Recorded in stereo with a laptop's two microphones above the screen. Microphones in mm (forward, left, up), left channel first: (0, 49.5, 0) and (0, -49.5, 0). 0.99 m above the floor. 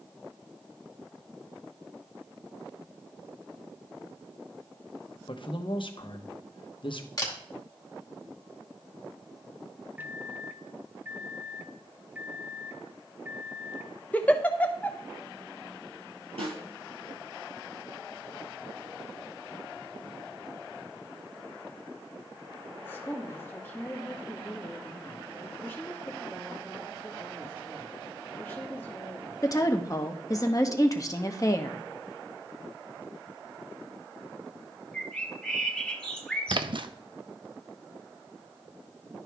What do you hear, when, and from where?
5.3 s a man speaking: 55° left (ahead or behind), 0.8 m
7.2 s a camera shutter: 40° left (ahead or behind), 2 m
10.0 s a microwave: 20° right (ahead or behind), 0.6 m
14.1 s a giggle: 15° left (ahead or behind), 0.5 m
16.4 s a snare drum: 80° right, 4.5 m
22.8 s a woman speaking: 25° left (ahead or behind), 2 m
29.4 s a woman speaking: 35° left (ahead or behind), 1.1 m
34.9 s a bird: 10° left (ahead or behind), 0.8 m
36.5 s a splash: 55° right (ahead or behind), 0.5 m